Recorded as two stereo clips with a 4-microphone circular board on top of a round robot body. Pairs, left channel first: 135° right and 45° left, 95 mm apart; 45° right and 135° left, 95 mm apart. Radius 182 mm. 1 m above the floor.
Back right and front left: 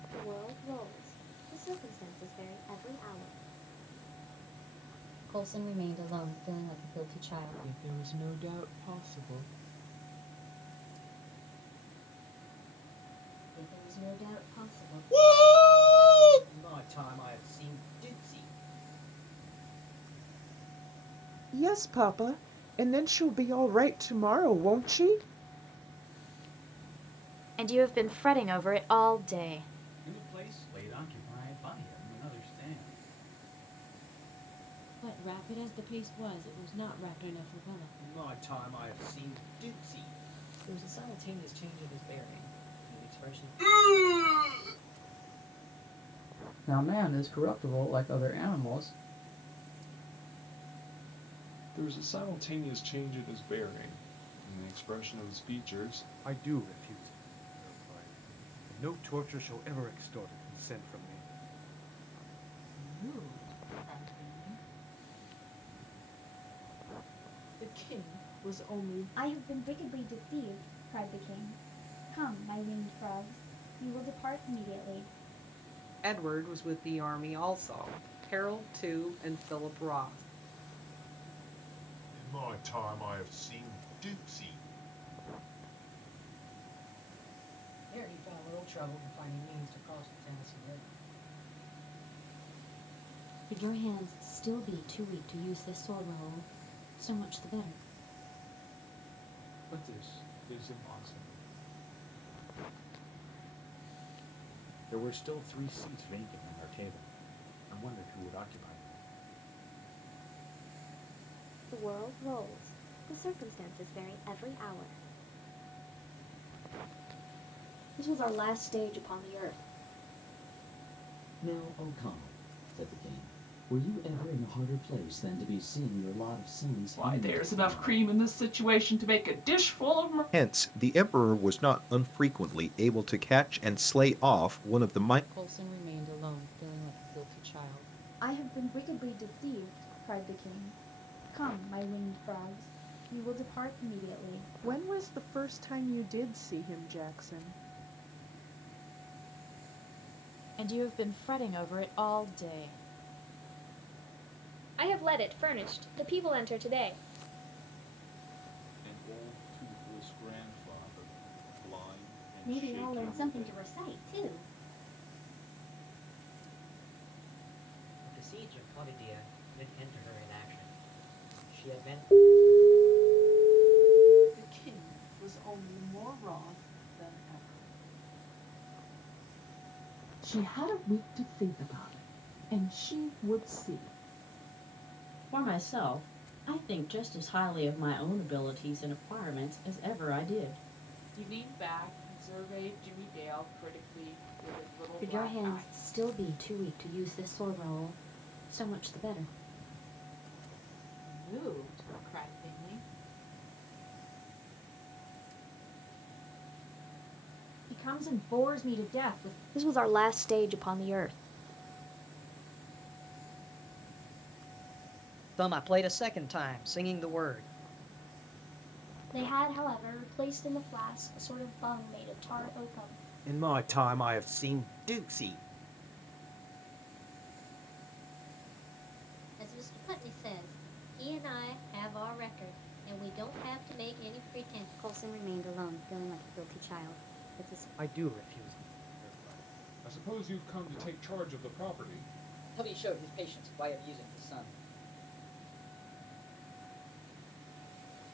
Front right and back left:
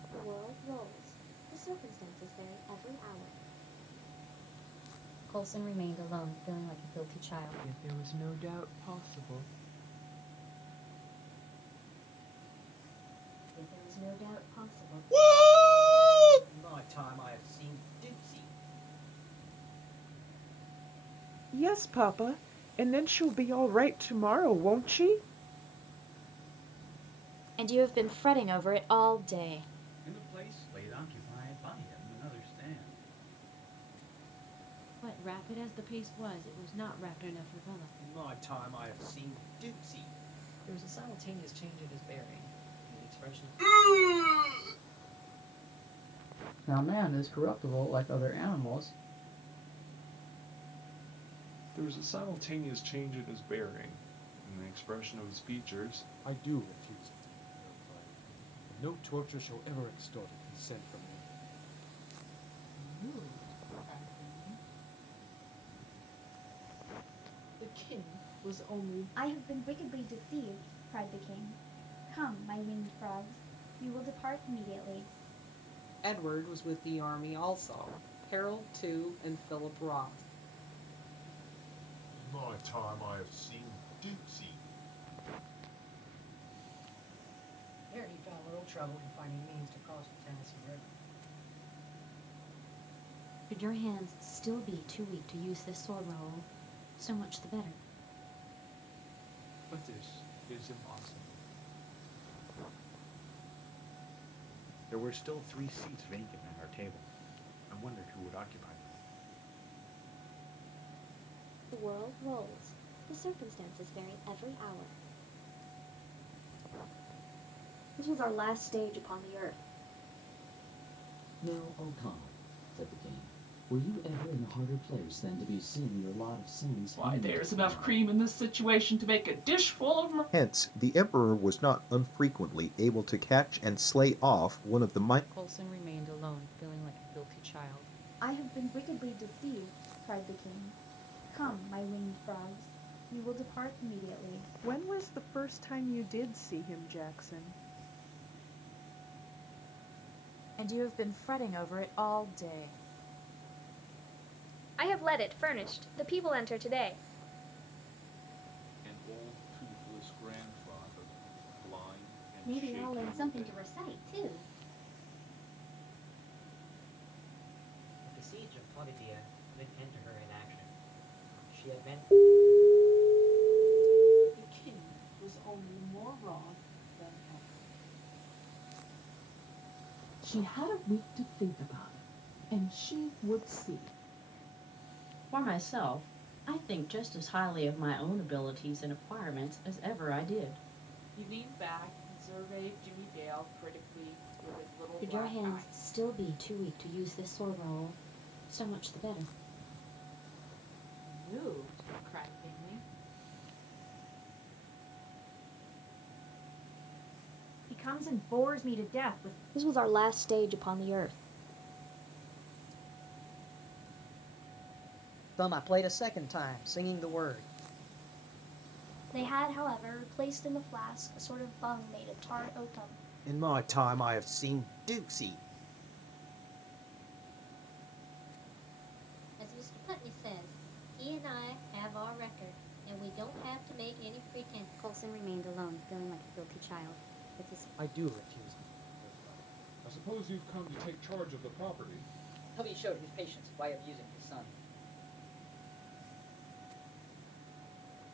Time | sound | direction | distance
0.1 | a woman speaking | 165° left | 1.0 m
5.3 | a woman speaking | 20° left | 1.2 m
7.6 | a woman speaking | 60° left | 0.6 m
13.6 | a woman speaking | 140° right | 2 m
15.1 | a shout | 140° right | 0.8 m
16.5 | a man speaking | 145° right | 2 m
21.5 | a woman speaking | 75° left | 0.5 m
27.6 | a woman speaking | 120° left | 0.5 m
30.1 | a man speaking | 155° right | 2.5 m
35.0 | a woman speaking | 125° right | 1.0 m
38.0 | a man speaking | 140° right | 1.5 m
40.6 | a man speaking | 130° right | 1.8 m
43.6 | a scream | 150° right | 2.5 m
46.7 | a man speaking | 90° right | 0.7 m
51.8 | a man speaking | 150° right | 1.2 m
56.2 | a man speaking | 25° right | 0.6 m
62.7 | a woman speaking | 50° right | 1.9 m
67.6 | a woman speaking | 175° left | 1.4 m
69.2 | a woman speaking | 135° right | 2 m
76.0 | a woman speaking | 30° right | 1.0 m
82.2 | a man speaking | 50° right | 1.7 m
87.9 | a man speaking | 145° right | 2.5 m
93.5 | a woman speaking | 135° right | 1.1 m
99.7 | a man speaking | 135° right | 1.6 m
104.9 | a man speaking | 125° right | 1.0 m
111.7 | a woman speaking | 155° left | 0.6 m
118.0 | a woman speaking | 155° right | 2.0 m
121.4 | a man speaking | 95° right | 0.7 m
127.0 | a woman speaking | 175° left | 2.5 m
130.3 | a man speaking | 50° right | 0.5 m
135.3 | a woman speaking | 55° left | 0.6 m
138.2 | a woman speaking | 95° right | 1.3 m
144.6 | a woman speaking | 5° left | 0.6 m
150.6 | a woman speaking | 100° right | 0.5 m
154.8 | a woman speaking | 40° left | 0.6 m
158.8 | a man speaking | 155° right | 1.8 m
162.4 | a woman speaking | 140° right | 1.3 m
168.0 | a man speaking | 165° right | 2 m
172.1 | an alarm | 175° right | 2.5 m
174.4 | a woman speaking | 45° right | 1.5 m
180.2 | a woman speaking | 80° right | 0.9 m
185.3 | a woman speaking | 130° right | 1.8 m
191.2 | a woman speaking | 170° right | 1.6 m
195.0 | a woman speaking | 65° right | 1.3 m
201.1 | a woman speaking | 170° right | 1.9 m
207.7 | a woman speaking | 110° right | 1.0 m
209.6 | a woman speaking | 125° left | 0.6 m
215.4 | a man speaking | 40° right | 0.6 m
219.1 | a woman speaking | 140° right | 1.6 m
223.3 | a man speaking | 100° left | 0.6 m
229.4 | a woman speaking | 175° left | 1.5 m
234.8 | a woman speaking | 90° left | 0.7 m
237.8 | a man speaking | 115° left | 0.6 m
239.8 | a man speaking | 165° left | 1.3 m
242.6 | a man speaking | 155° right | 2 m